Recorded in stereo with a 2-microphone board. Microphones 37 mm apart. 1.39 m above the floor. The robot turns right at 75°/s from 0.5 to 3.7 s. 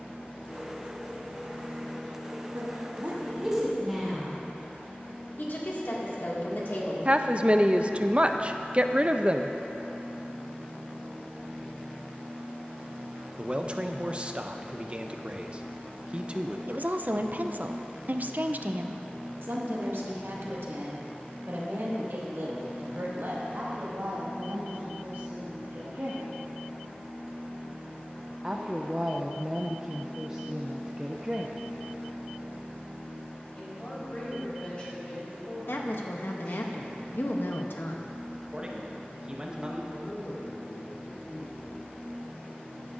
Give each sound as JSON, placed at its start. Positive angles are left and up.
{"t": 2.5, "sound": "a woman speaking", "azimuth_deg": -85, "distance_m": 3.0}
{"t": 5.4, "sound": "a woman speaking", "side_deg": 60, "distance_m": 2.0}
{"t": 7.0, "sound": "a woman speaking", "side_deg": -35, "distance_m": 0.5}
{"t": 13.4, "sound": "a man speaking", "side_deg": -30, "distance_m": 0.6}
{"t": 16.7, "sound": "a woman speaking", "side_deg": -45, "distance_m": 0.5}
{"t": 19.4, "sound": "a woman speaking", "side_deg": -80, "distance_m": 2.0}
{"t": 23.5, "sound": "a woman speaking", "side_deg": -80, "distance_m": 1.8}
{"t": 28.4, "sound": "a woman speaking", "side_deg": -20, "distance_m": 0.6}
{"t": 33.6, "sound": "a woman speaking", "side_deg": 25, "distance_m": 4.0}
{"t": 35.7, "sound": "a woman speaking", "side_deg": 65, "distance_m": 0.8}
{"t": 38.5, "sound": "a man speaking", "side_deg": -20, "distance_m": 1.3}
{"t": 39.9, "sound": "a man speaking", "side_deg": 60, "distance_m": 3.5}